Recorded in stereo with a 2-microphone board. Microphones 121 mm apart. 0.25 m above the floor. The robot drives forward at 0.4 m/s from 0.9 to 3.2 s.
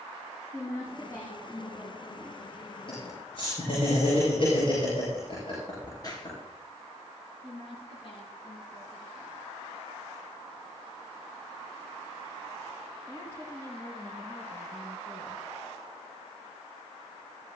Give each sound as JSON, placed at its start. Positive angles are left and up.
{"t": 0.5, "sound": "a woman speaking", "side_deg": 25, "distance_m": 9.5}
{"t": 2.9, "sound": "laughter", "side_deg": 45, "distance_m": 6.5}
{"t": 5.8, "sound": "a crack", "side_deg": 35, "distance_m": 3.0}
{"t": 7.4, "sound": "a woman speaking", "side_deg": 45, "distance_m": 8.5}
{"t": 13.1, "sound": "a woman speaking", "side_deg": 20, "distance_m": 3.5}